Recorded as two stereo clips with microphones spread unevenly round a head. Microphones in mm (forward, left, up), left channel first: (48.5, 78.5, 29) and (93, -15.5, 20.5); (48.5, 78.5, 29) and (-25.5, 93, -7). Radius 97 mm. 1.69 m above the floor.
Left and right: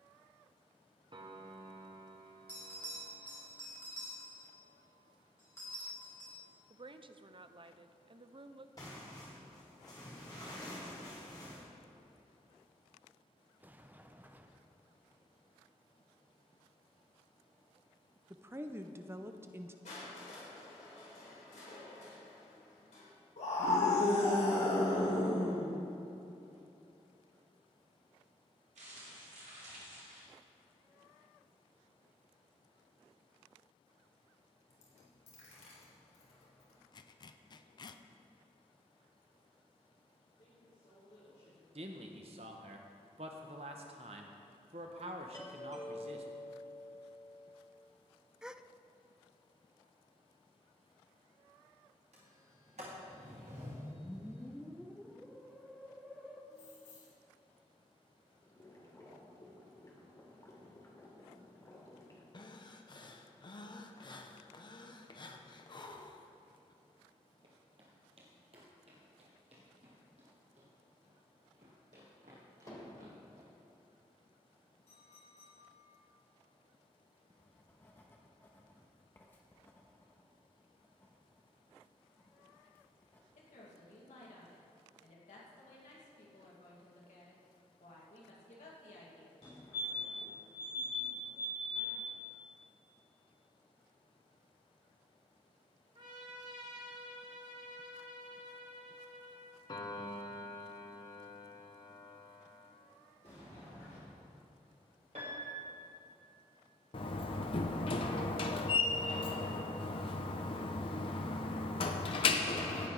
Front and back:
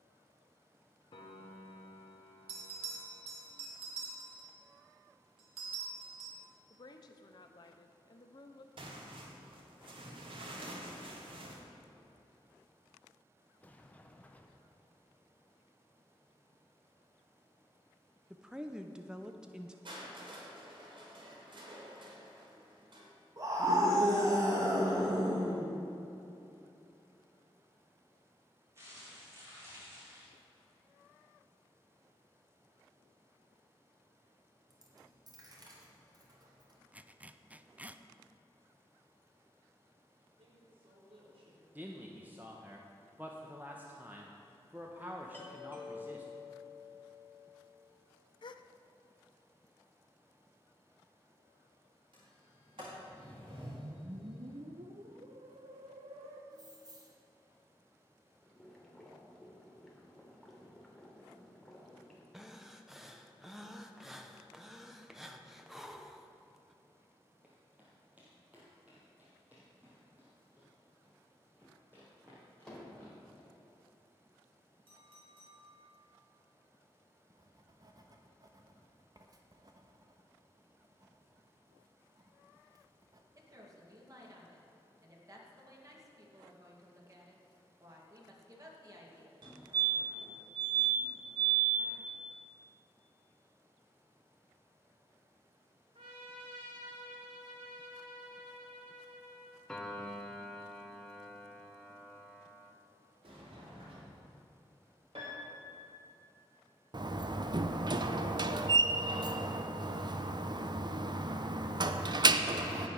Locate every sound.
1.1 s a piano: 20° right, 1.3 m
2.5 s a bell: 170° right, 1.6 m
6.7 s a woman speaking: 25° right, 0.7 m
8.8 s tearing paper: 170° right, 1.4 m
13.6 s a sliding door: 5° left, 0.7 m
18.3 s a woman speaking: 35° right, 0.5 m
19.9 s crushing: 145° left, 3.5 m
23.4 s a scream: 120° left, 2.0 m
28.8 s crumpling: 105° right, 2 m
34.7 s a dropped coin: 125° left, 3 m
36.9 s a zipper: 80° left, 0.6 m
40.3 s a woman speaking: 170° left, 5 m
41.8 s a man speaking: 95° right, 0.9 m
45.3 s a doorbell: 60° left, 3 m
48.4 s a gasp: 20° left, 0.5 m
52.1 s a sliding door: 120° right, 1.8 m
53.6 s a whoosh: 165° right, 0.6 m
56.5 s keys jangling: 130° left, 2.5 m
58.4 s boiling: 60° left, 2.5 m
62.3 s breathing: 75° left, 1.0 m
67.4 s footsteps: 85° right, 2 m; by 73.7 s 105° right, 5 m
72.7 s hammering: 60° left, 4.5 m
74.9 s a clink: 170° left, 4 m
77.3 s writing: 140° left, 0.9 m
83.3 s a woman speaking: 125° left, 3 m
89.4 s a fire alarm: 170° left, 4.5 m
96.0 s a trumpet: 130° right, 1.2 m
99.7 s a piano: 70° left, 1.3 m
103.2 s a sliding door: 175° left, 3 m
105.2 s a piano: 125° right, 2 m
106.9 s a door slam: 130° left, 0.7 m